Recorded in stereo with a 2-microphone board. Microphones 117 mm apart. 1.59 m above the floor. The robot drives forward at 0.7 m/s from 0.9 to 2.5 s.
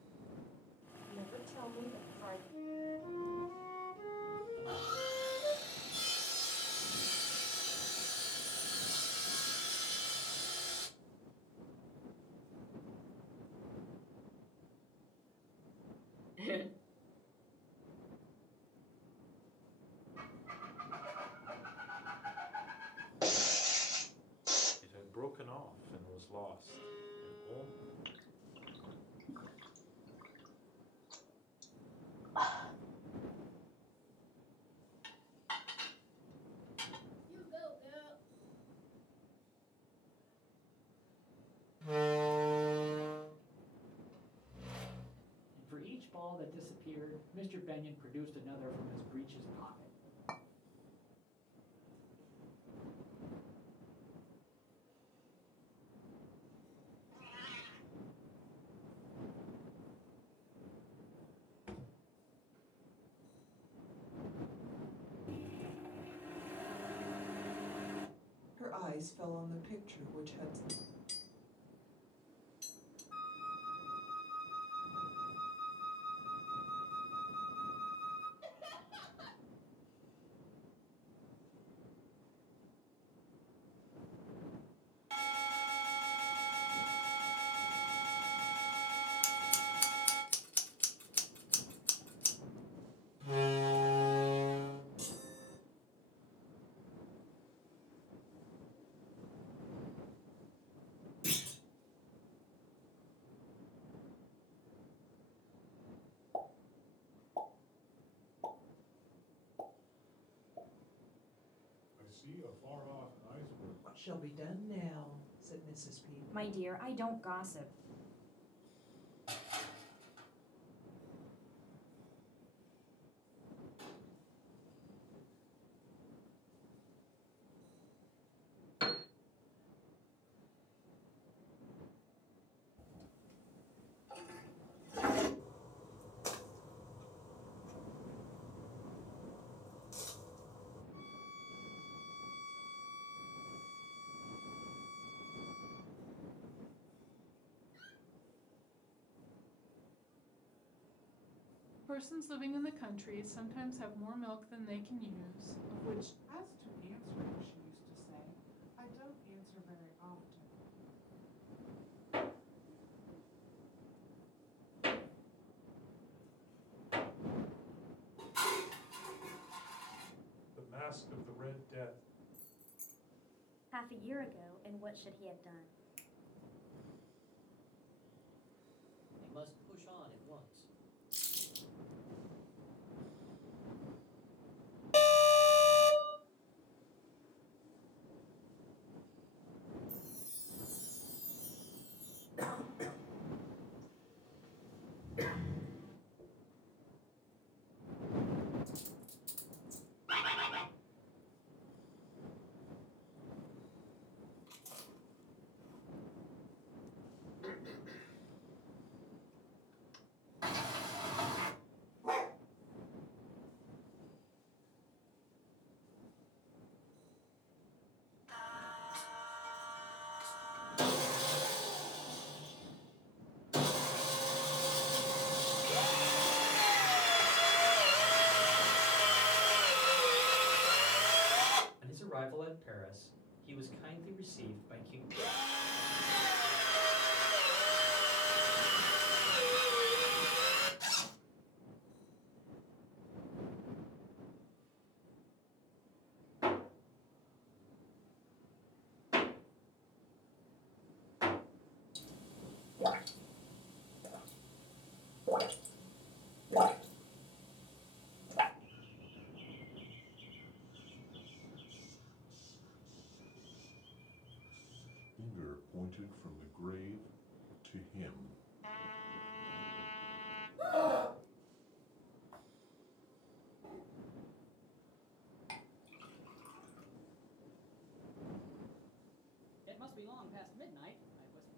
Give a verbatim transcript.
Never tell me that part. It had broken off and was lost. And oh. You go, girl. For each ball that disappeared, Mister Benyon produced another from his breeches pocket. Her eyes fell on the picture, which had... See afar off an iceberg. What shall be done now? Said Missus P. My dear, I don't gossip. Persons living in the country sometimes have more milk than they can use, of which, as to answering, she used to say, I don't answer very often. The Mask of the Red Death. Half a year ago, and what should he have done? They must push on at once. Arrival at Paris, he was kindly received by King. Finger pointed from the grave to him. It must be long past midnight. I was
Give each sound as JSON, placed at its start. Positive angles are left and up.
{"t": 1.1, "sound": "a woman speaking", "side_deg": 50, "distance_m": 1.7}
{"t": 2.5, "sound": "a flute", "side_deg": 40, "distance_m": 0.9}
{"t": 4.5, "sound": "sawing", "side_deg": 35, "distance_m": 2.5}
{"t": 16.4, "sound": "laughter", "side_deg": -15, "distance_m": 0.8}
{"t": 20.2, "sound": "a squeak", "side_deg": -20, "distance_m": 0.8}
{"t": 23.2, "sound": "breaking glass", "side_deg": -30, "distance_m": 1.4}
{"t": 24.8, "sound": "a man speaking", "side_deg": 15, "distance_m": 0.9}
{"t": 26.7, "sound": "a violin", "side_deg": -35, "distance_m": 1.3}
{"t": 28.1, "sound": "a gasp", "side_deg": -35, "distance_m": 1.6}
{"t": 35.0, "sound": "dishes clattering", "side_deg": 15, "distance_m": 1.3}
{"t": 37.3, "sound": "a child speaking", "side_deg": -15, "distance_m": 1.3}
{"t": 41.8, "sound": "a door slam", "side_deg": -10, "distance_m": 0.5}
{"t": 45.5, "sound": "a man speaking", "side_deg": -5, "distance_m": 1.2}
{"t": 50.3, "sound": "a clink", "side_deg": 10, "distance_m": 0.5}
{"t": 57.1, "sound": "a cat meowing", "side_deg": -25, "distance_m": 0.9}
{"t": 61.7, "sound": "a thud", "side_deg": -15, "distance_m": 1.7}
{"t": 65.3, "sound": "a microwave", "side_deg": -15, "distance_m": 0.5}
{"t": 68.6, "sound": "a woman speaking", "side_deg": -70, "distance_m": 1.6}
{"t": 70.7, "sound": "tapping", "side_deg": 5, "distance_m": 3.0}
{"t": 73.1, "sound": "a flute", "side_deg": 5, "distance_m": 0.6}
{"t": 78.4, "sound": "laughter", "side_deg": -15, "distance_m": 1.4}
{"t": 85.1, "sound": "an alarm", "side_deg": -65, "distance_m": 1.6}
{"t": 89.2, "sound": "scissors", "side_deg": 15, "distance_m": 0.7}
{"t": 93.2, "sound": "a door slam", "side_deg": -60, "distance_m": 1.8}
{"t": 95.0, "sound": "a chime", "side_deg": -70, "distance_m": 1.6}
{"t": 101.2, "sound": "a clunk", "side_deg": 0, "distance_m": 2.5}
{"t": 106.3, "sound": "a pop", "side_deg": -90, "distance_m": 0.7}
{"t": 112.0, "sound": "a man speaking", "side_deg": -30, "distance_m": 1.8}
{"t": 113.8, "sound": "a woman speaking", "side_deg": 25, "distance_m": 1.2}
{"t": 116.3, "sound": "a woman speaking", "side_deg": -25, "distance_m": 0.6}
{"t": 119.3, "sound": "crushing", "side_deg": -50, "distance_m": 2.0}
{"t": 123.8, "sound": "a gunshot", "side_deg": -60, "distance_m": 1.5}
{"t": 128.8, "sound": "a piano", "side_deg": -45, "distance_m": 0.9}
{"t": 132.8, "sound": "a toilet flushing", "side_deg": -20, "distance_m": 0.7}
{"t": 135.4, "sound": "a splash", "side_deg": 30, "distance_m": 1.1}
{"t": 140.9, "sound": "a violin", "side_deg": -25, "distance_m": 2.0}
{"t": 147.7, "sound": "a squeak", "side_deg": 30, "distance_m": 1.0}
{"t": 151.9, "sound": "a woman speaking", "side_deg": -10, "distance_m": 0.7}
{"t": 156.3, "sound": "a woman speaking", "side_deg": 20, "distance_m": 2.5}
{"t": 162.1, "sound": "hammering", "side_deg": -55, "distance_m": 0.9}
{"t": 168.2, "sound": "dishes clattering", "side_deg": 0, "distance_m": 3.0}
{"t": 170.6, "sound": "a man speaking", "side_deg": 20, "distance_m": 2.5}
{"t": 172.3, "sound": "keys jangling", "side_deg": 20, "distance_m": 0.7}
{"t": 173.7, "sound": "a woman speaking", "side_deg": -15, "distance_m": 0.6}
{"t": 176.0, "sound": "a finger snap", "side_deg": -65, "distance_m": 0.6}
{"t": 179.2, "sound": "a man speaking", "side_deg": -10, "distance_m": 1.8}
{"t": 181.1, "sound": "crumpling", "side_deg": -35, "distance_m": 1.9}
{"t": 184.9, "sound": "an alarm", "side_deg": 80, "distance_m": 0.5}
{"t": 189.9, "sound": "a chime", "side_deg": 30, "distance_m": 0.7}
{"t": 192.4, "sound": "a cough", "side_deg": 35, "distance_m": 2.5}
{"t": 196.2, "sound": "a dropped coin", "side_deg": -25, "distance_m": 1.4}
{"t": 200.1, "sound": "a bird", "side_deg": 10, "distance_m": 1.4}
{"t": 204.5, "sound": "chewing", "side_deg": -25, "distance_m": 1.3}
{"t": 207.4, "sound": "throat clearing", "side_deg": 10, "distance_m": 2.5}
{"t": 210.4, "sound": "a sliding door", "side_deg": -35, "distance_m": 0.9}
{"t": 212.0, "sound": "a dog barking", "side_deg": 5, "distance_m": 2.0}
{"t": 218.3, "sound": "singing", "side_deg": -10, "distance_m": 1.8}
{"t": 220.8, "sound": "sawing", "side_deg": -35, "distance_m": 1.9}
{"t": 225.6, "sound": "a drill", "side_deg": -10, "distance_m": 2.0}
{"t": 231.8, "sound": "a man speaking", "side_deg": 15, "distance_m": 2.5}
{"t": 235.1, "sound": "a drill", "side_deg": 25, "distance_m": 2.0}
{"t": 240.8, "sound": "a zipper", "side_deg": 30, "distance_m": 0.6}
{"t": 246.4, "sound": "hammering", "side_deg": -30, "distance_m": 1.2}
{"t": 251.9, "sound": "a pop", "side_deg": -45, "distance_m": 1.1}
{"t": 258.6, "sound": "a bird", "side_deg": 50, "distance_m": 1.4}
{"t": 265.2, "sound": "a man speaking", "side_deg": 50, "distance_m": 1.4}
{"t": 268.6, "sound": "a trumpet", "side_deg": 75, "distance_m": 0.6}
{"t": 270.6, "sound": "a scream", "side_deg": -45, "distance_m": 0.8}
{"t": 272.3, "sound": "footsteps", "side_deg": -35, "distance_m": 1.9}
{"t": 273.6, "sound": "breathing", "side_deg": -50, "distance_m": 1.6}
{"t": 275.5, "sound": "a clink", "side_deg": 40, "distance_m": 1.3}
{"t": 279.7, "sound": "a man speaking", "side_deg": -30, "distance_m": 0.6}